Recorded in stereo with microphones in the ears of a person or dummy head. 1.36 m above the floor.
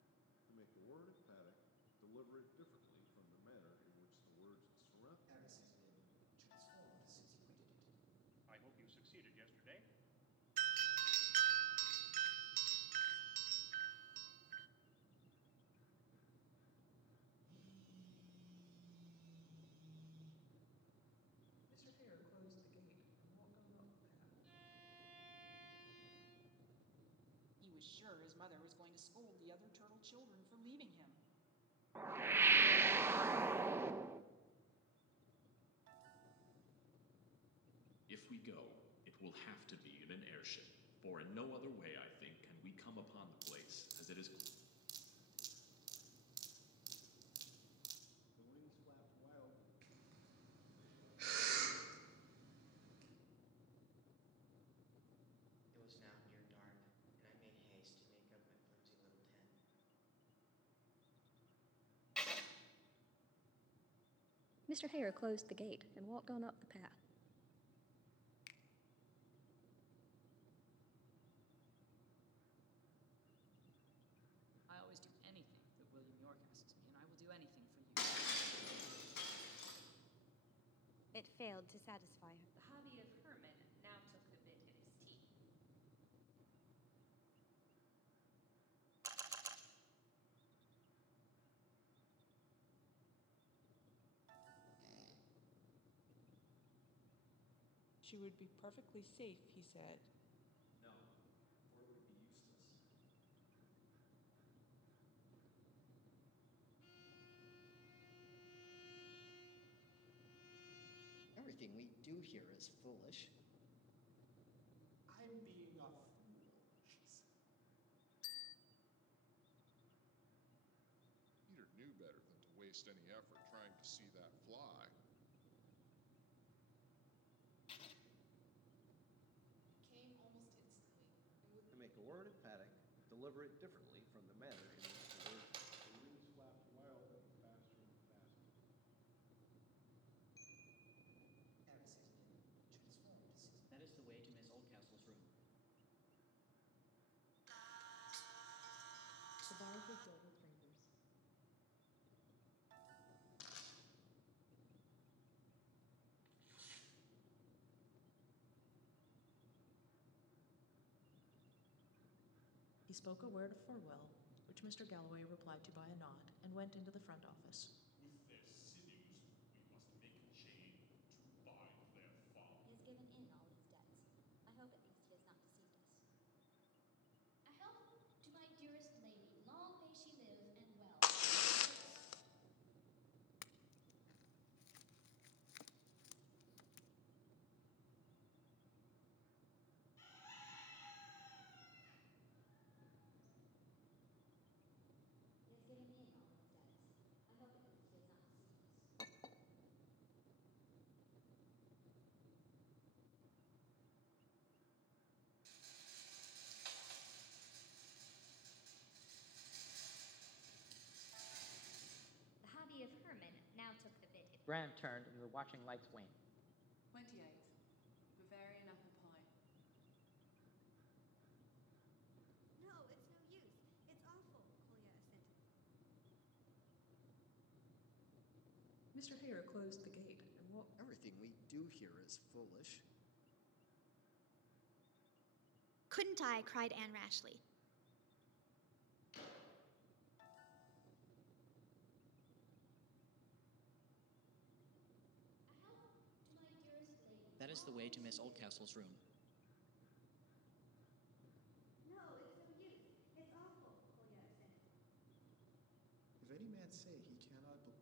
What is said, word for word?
to make the word emphatic, deliver it differently from the manner in which the words that surround it. Harrison will transform since he quitted it. I hope you succeeded yesterday. Mister Hare closed the gate and walked on up the path. He was sure his mother was going to scold the other turtle children for leaving him. If we go, it will have to be in an airship, for in no other way, I think, can we come upon the place, as it is... The wings flapped wildly. It was now near dark, and I made haste to make up my flimsy little tent. Mister Hare closed the gate and walked on up the path. I always do anything that William York asks me, and I will do anything for you. It failed to satisfy her. The hobby of Herman now took the bit in his teeth. She would be perfectly safe, he said. No, or it would be useless. Everything we do here is foolish. I'm being a fool, she said. Peter knew better than to waste any effort trying to see that fly. Came almost instantly. To make a word emphatic, deliver it differently from the manner in which the word the wings flapped wildly faster and faster. Harrison transformed. That is the way to Miss Oldcastle's room. The bars were filled with fingers. He spoke a word of farewell, which Mister Galloway replied to by a nod, and went into the front office. With their sinews, we must make a chain to bind their father. He has given in all his debts. I hope at least he has not deceived us. I hope to my dearest lady, long may she live and well. Of Herman now took the bit. Bran turned and we were watching lights wane. twenty-eight. Bavarian apple pie. No, it's no use. It's awful, Kolya assented. Mister Hare closed the gate and walked. Everything we do here is foolish. Couldn't I? Cried Anne rashly. That is the way to Miss Oldcastle's room. No, it's no use. It's awful, Kolya assented. If any man say he cannot believe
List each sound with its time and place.
0.5 s a man speaking: 80° left, 1.5 m
5.3 s a man speaking: 75° right (ahead or behind), 5.5 m
8.5 s a man speaking: 5° right (ahead or behind), 3 m
10.6 s a doorbell: 50° right (ahead or behind), 1.0 m
17.4 s a phone buzzing: 55° right (ahead or behind), 9 m
21.7 s a woman speaking: 50° left (ahead or behind), 5.5 m
24.4 s a violin: 5° right (ahead or behind), 8 m
27.6 s a woman speaking: 25° right (ahead or behind), 2 m
31.9 s a whoosh: 10° right (ahead or behind), 0.9 m
38.1 s a man speaking: 65° left (ahead or behind), 1.9 m
43.4 s dripping: 20° right (ahead or behind), 2 m
48.4 s a man speaking: 90° left, 2 m
49.8 s breathing: 60° right (ahead or behind), 6.5 m
55.7 s a man speaking: centre (ahead or behind), 6 m
62.2 s writing: 5° left (ahead or behind), 2.5 m
64.7 s a woman speaking: 5° right (ahead or behind), 0.6 m
68.5 s a finger snap: 65° left (ahead or behind), 0.8 m
74.7 s a man speaking: 85° right, 2.0 m
78.0 s breaking glass: 60° left (ahead or behind), 5 m
81.1 s a woman speaking: 15° left (ahead or behind), 0.5 m
82.6 s a woman speaking: 15° right (ahead or behind), 4 m
89.0 s a camera shutter: 15° right (ahead or behind), 1.7 m
94.8 s a squeak: 45° right (ahead or behind), 2.5 m
98.0 s a woman speaking: 25° left (ahead or behind), 0.8 m
100.8 s a man speaking: 55° left (ahead or behind), 8 m
106.8 s a violin: 80° left, 2.5 m
111.4 s a man speaking: 35° left (ahead or behind), 1.4 m
115.1 s a man speaking: 75° right (ahead or behind), 3.5 m
118.2 s a bell: 80° left, 0.9 m
121.5 s a man speaking: 55° right (ahead or behind), 1.2 m
127.7 s writing: 35° left (ahead or behind), 1.5 m
129.7 s a woman speaking: 45° right (ahead or behind), 5 m
131.7 s a man speaking: 20° right (ahead or behind), 1.3 m
134.5 s cutlery clinking: 30° right (ahead or behind), 4 m
135.8 s a man speaking: 15° right (ahead or behind), 3.5 m
140.4 s a chime: 20° left (ahead or behind), 5.5 m
141.7 s a man speaking: 75° right (ahead or behind), 8 m
143.7 s a man speaking: 5° left (ahead or behind), 3 m
147.5 s singing: 65° right (ahead or behind), 2.5 m
149.5 s a woman speaking: 45° left (ahead or behind), 1.6 m
153.4 s crushing: 65° left (ahead or behind), 4 m
156.2 s tearing paper: 10° right (ahead or behind), 3.5 m
162.9 s a woman speaking: 65° left (ahead or behind), 1.4 m
168.0 s a man speaking: 55° left (ahead or behind), 5.5 m
172.7 s a woman speaking: 25° right (ahead or behind), 3 m
177.4 s a woman speaking: 50° right (ahead or behind), 7 m
181.0 s a crack: 75° left (ahead or behind), 1.0 m
183.4 s a clink: 60° left (ahead or behind), 0.6 m
190.0 s a bird: 15° left (ahead or behind), 4.5 m
195.5 s a woman speaking: 20° left (ahead or behind), 5 m
199.0 s a clink: 25° left (ahead or behind), 1.1 m
205.4 s a rattle: 55° right (ahead or behind), 5.5 m
212.4 s a woman speaking: 45° left (ahead or behind), 2 m
214.5 s a man speaking: 10° left (ahead or behind), 0.7 m
216.9 s a woman speaking: 50° left (ahead or behind), 2.5 m
222.6 s a woman speaking: 70° right (ahead or behind), 1.5 m
228.9 s a woman speaking: 60° left (ahead or behind), 2 m
230.8 s a man speaking: 70° left (ahead or behind), 0.9 m
235.9 s a woman speaking: 65° right (ahead or behind), 0.6 m
239.1 s a gunshot: 55° left (ahead or behind), 9 m
245.5 s a woman speaking: 80° right, 4.5 m
247.4 s a man speaking: 55° right (ahead or behind), 0.9 m
251.8 s a woman speaking: 60° left (ahead or behind), 4.5 m
256.2 s a man speaking: 60° right (ahead or behind), 2.5 m